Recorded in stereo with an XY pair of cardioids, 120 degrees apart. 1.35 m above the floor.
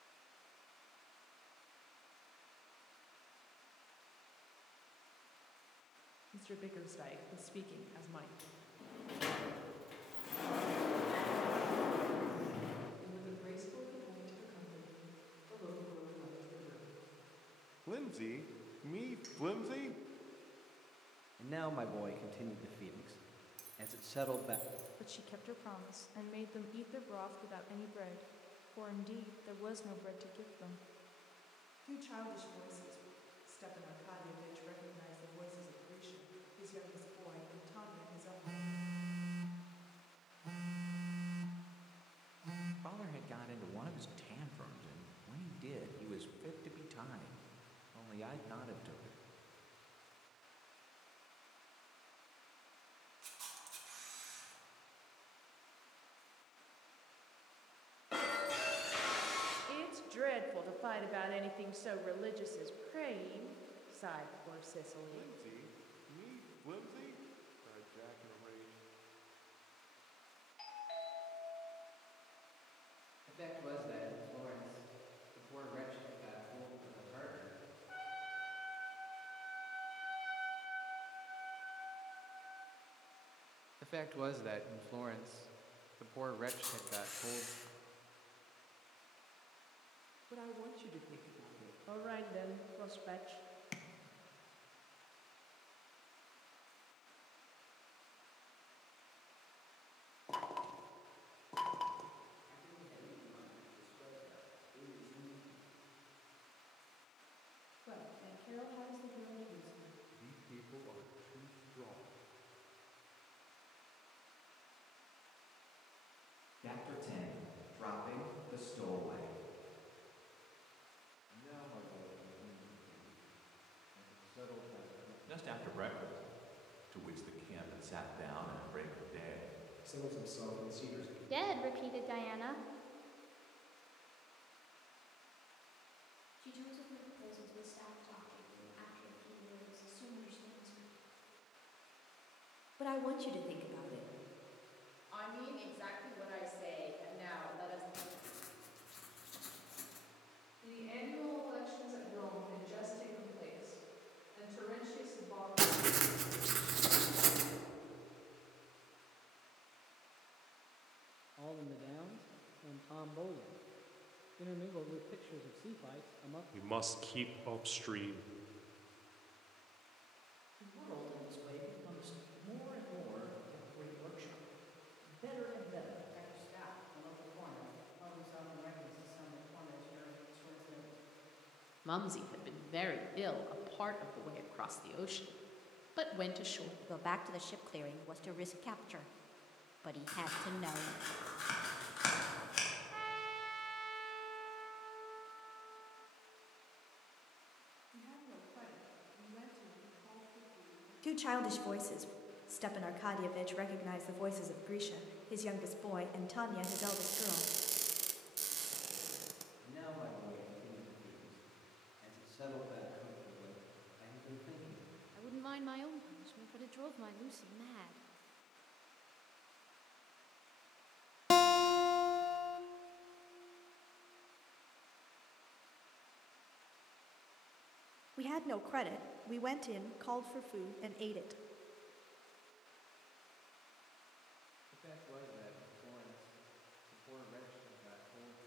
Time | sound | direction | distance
6.3 | a woman speaking | 25° left | 1.2 m
8.4 | a sliding door | 35° left | 0.7 m
13.0 | a woman speaking | 15° left | 4 m
17.9 | a man speaking | 5° right | 0.7 m
19.2 | a clink | 10° right | 2.5 m
21.4 | a man speaking | 15° right | 0.8 m
23.6 | keys jangling | 50° right | 1.5 m
25.0 | a woman speaking | 50° left | 0.6 m
31.9 | a woman speaking | 20° left | 2 m
38.4 | a phone buzzing | 35° right | 0.7 m
42.8 | a man speaking | 25° right | 1.0 m
53.2 | a camera shutter | 50° right | 2 m
58.1 | breaking glass | 25° left | 4 m
59.7 | a woman speaking | 55° right | 0.9 m
65.1 | a man speaking | 70° right | 0.8 m
70.6 | a doorbell | 30° left | 4 m
73.3 | a man speaking | 5° left | 3.5 m
77.9 | a trumpet | 25° left | 2.5 m
83.8 | a man speaking | 40° right | 0.5 m
86.5 | a camera shutter | 20° left | 1.1 m
90.3 | a woman speaking | 45° right | 0.8 m
91.9 | a woman speaking | 55° right | 0.7 m
93.7 | tapping | 40° left | 0.7 m
100.3 | knocking | 15° left | 0.7 m
102.5 | a man speaking | straight ahead | 4 m
107.9 | a woman speaking | 70° left | 2.5 m
110.1 | a man speaking | 5° right | 0.9 m
116.6 | a man speaking | 70° left | 2 m
121.3 | a man speaking | 40° left | 2 m
125.3 | a man speaking | 60° right | 1.7 m
129.8 | a man speaking | 50° left | 3.5 m
131.3 | a woman speaking | 30° right | 1.0 m
136.4 | a woman speaking | 70° left | 4 m
142.8 | a woman speaking | 55° left | 1.9 m
145.1 | a woman speaking | 10° left | 3 m
147.9 | writing | 45° left | 1.4 m
150.6 | a woman speaking | 15° left | 4 m
155.6 | writing | 55° right | 1.1 m
161.4 | a man speaking | straight ahead | 0.6 m
166.5 | a man speaking | 30° right | 0.7 m
170.6 | a man speaking | 65° right | 2 m
176.1 | a man speaking | 50° left | 3.5 m
181.8 | a woman speaking | 35° left | 0.9 m
186.8 | a woman speaking | 10° left | 0.7 m
190.1 | scissors | 65° left | 2.5 m
192.9 | a trumpet | 30° right | 0.7 m
197.9 | a woman speaking | 25° right | 2.5 m
201.0 | a woman speaking | 35° left | 1.1 m
206.6 | crushing | 40° right | 0.7 m
209.6 | a man speaking | 55° left | 2.5 m
215.2 | a woman speaking | 50° right | 0.5 m
221.3 | a guitar | 40° left | 0.5 m
228.2 | a woman speaking | 25° right | 0.5 m
234.7 | a man speaking | 5° left | 1.3 m